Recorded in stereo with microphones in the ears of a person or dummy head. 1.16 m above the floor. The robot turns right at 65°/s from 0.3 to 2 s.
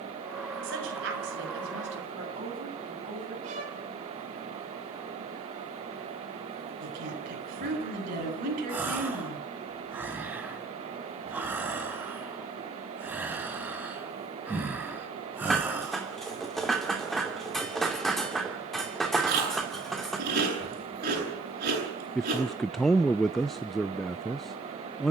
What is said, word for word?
Such an accident as must occur over and over again. They can't pick fruit in the dead of winter, can they? If Miss Catone were with us, observed Athos,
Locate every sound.
0.6 s a woman speaking: 120° right, 8 m; by 3.3 s 30° right, 8 m
3.4 s a violin: 40° right (ahead or behind), 3 m
6.8 s a woman speaking: 50° right (ahead or behind), 8 m
8.7 s a gasp: 10° right (ahead or behind), 3 m
15.5 s dishes clattering: centre (ahead or behind), 2.5 m
19.2 s chewing: 50° right (ahead or behind), 9.5 m
22.1 s a man speaking: centre (ahead or behind), 0.5 m